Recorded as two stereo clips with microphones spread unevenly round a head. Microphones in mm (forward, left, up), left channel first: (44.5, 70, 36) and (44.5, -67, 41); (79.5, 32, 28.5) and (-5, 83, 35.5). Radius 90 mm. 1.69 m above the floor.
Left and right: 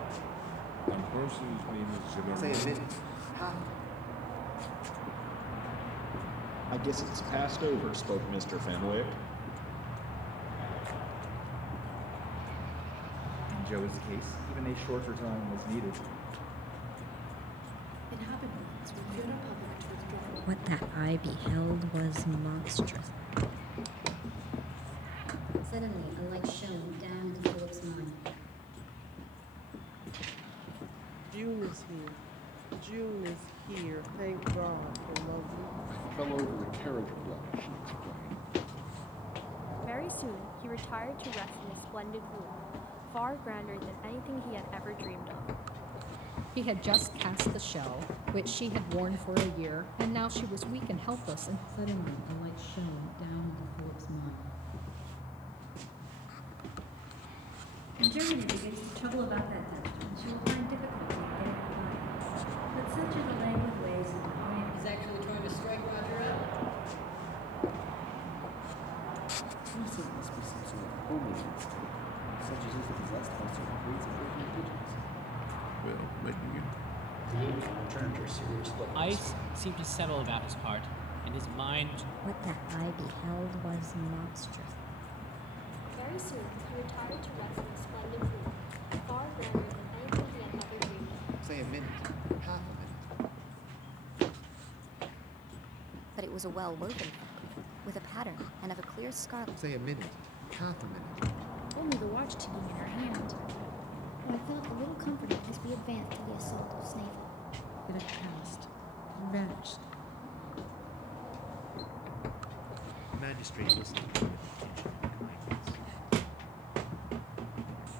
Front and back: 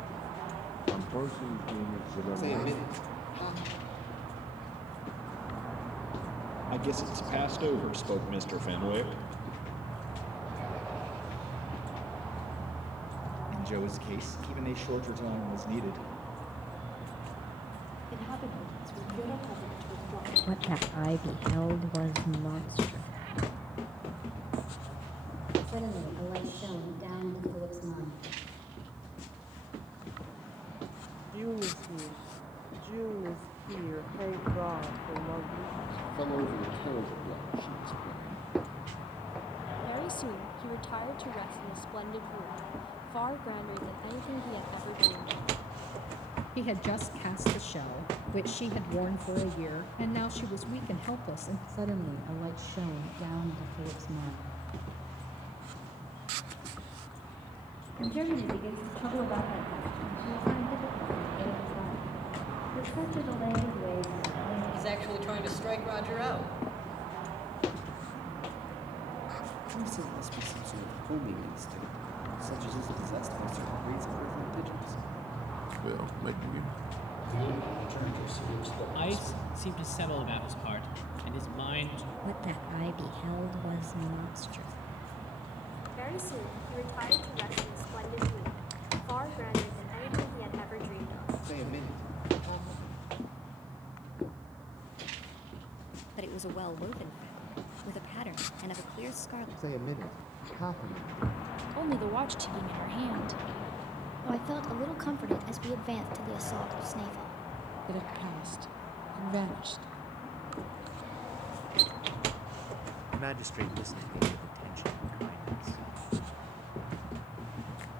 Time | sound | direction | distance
0.9 | a man speaking | 100° right | 1.7 m
2.4 | a man speaking | 20° right | 5.5 m
6.7 | a man speaking | 160° right | 2.5 m
13.5 | a man speaking | 170° right | 2.5 m
18.1 | a woman speaking | 120° right | 5.5 m
20.5 | a woman speaking | 115° right | 1.0 m
25.6 | a woman speaking | 135° right | 7.5 m
31.3 | a woman speaking | 135° right | 0.8 m
35.9 | a man speaking | 5° left | 3 m
39.8 | a woman speaking | 10° left | 0.9 m
46.6 | a woman speaking | 50° right | 1.0 m
51.7 | a woman speaking | 95° left | 2.0 m
58.0 | a woman speaking | 110° right | 4 m
64.7 | a man speaking | 65° left | 8.5 m
69.7 | a man speaking | 150° left | 3.5 m
75.8 | a man speaking | 105° left | 2.5 m
77.2 | a man speaking | 5° right | 8 m
79.0 | a man speaking | 45° right | 2 m
82.2 | a woman speaking | 165° right | 1.2 m
85.9 | a woman speaking | 40° left | 5 m
91.4 | a man speaking | 65° right | 4 m
96.2 | a woman speaking | 25° right | 0.7 m
99.6 | a man speaking | 105° right | 1.2 m
101.7 | a woman speaking | 130° left | 0.8 m
104.2 | a woman speaking | 65° left | 3.5 m
107.9 | a woman speaking | 115° left | 1.1 m
113.2 | a man speaking | 85° left | 1.7 m